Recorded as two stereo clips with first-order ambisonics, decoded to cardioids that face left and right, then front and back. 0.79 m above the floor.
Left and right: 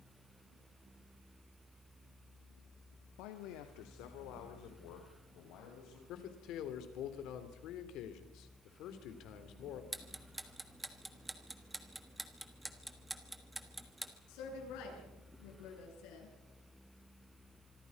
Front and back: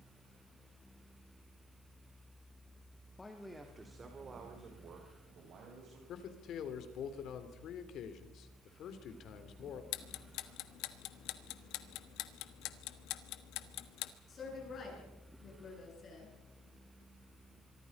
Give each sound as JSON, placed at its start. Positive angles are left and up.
{"t": 3.2, "sound": "a man speaking", "azimuth_deg": 75, "distance_m": 1.5}
{"t": 6.1, "sound": "a man speaking", "azimuth_deg": 50, "distance_m": 2.5}
{"t": 9.9, "sound": "ticking", "azimuth_deg": -10, "distance_m": 1.4}
{"t": 14.3, "sound": "a woman speaking", "azimuth_deg": 65, "distance_m": 9.0}